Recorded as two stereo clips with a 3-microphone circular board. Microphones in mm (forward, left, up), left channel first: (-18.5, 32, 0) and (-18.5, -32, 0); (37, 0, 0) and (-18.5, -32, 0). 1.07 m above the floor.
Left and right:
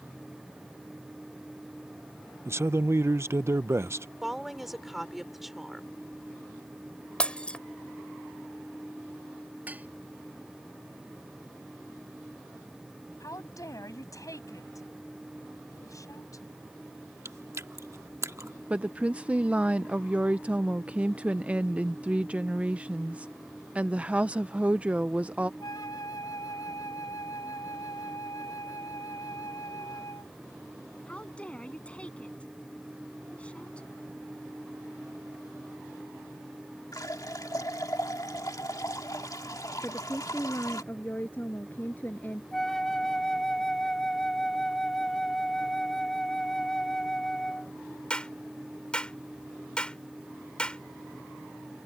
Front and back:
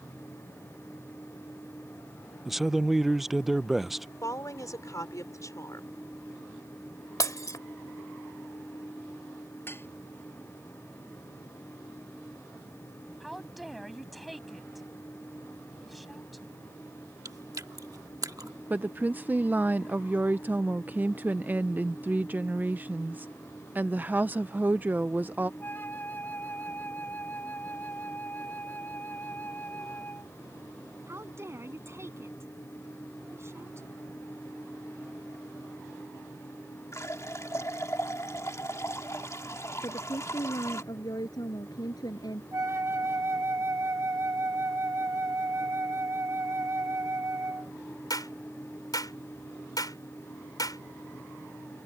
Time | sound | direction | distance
2.5 | a man speaking | 65° right | ?
4.2 | a woman speaking | straight ahead | ?
7.2 | breaking glass | 20° left | ?
9.7 | dishes clattering | 25° right | ?
13.2 | a woman speaking | 120° left | ?
17.2 | chewing | 130° right | ?
18.7 | a woman speaking | 135° right | ?
25.6 | a flute | 85° left | ?
31.1 | a woman speaking | 160° left | ?
36.9 | a running tap | 70° left | ?
39.8 | a woman speaking | 30° left | ?
42.5 | a flute | 175° left | ?
48.1 | a clap | 15° left | ?